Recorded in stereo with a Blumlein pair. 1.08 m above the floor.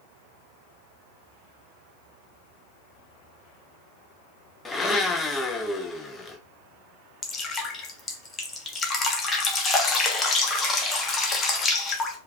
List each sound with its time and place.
4.7 s a blender: 15° left, 0.7 m
7.2 s dripping: 20° left, 1.0 m